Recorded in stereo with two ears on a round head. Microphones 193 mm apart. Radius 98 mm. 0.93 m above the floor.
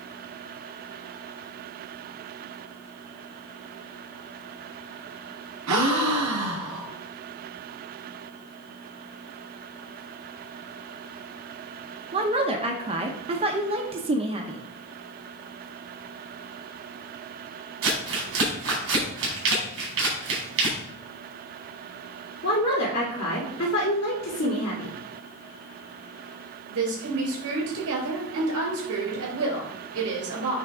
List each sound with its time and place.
5.7 s a gasp: 75° right (ahead or behind), 4.5 m
12.1 s a woman speaking: 25° right (ahead or behind), 0.9 m
17.8 s crumpling: 70° right (ahead or behind), 4.5 m
22.4 s a woman speaking: 80° left, 2.5 m
26.7 s a woman speaking: 75° right (ahead or behind), 4 m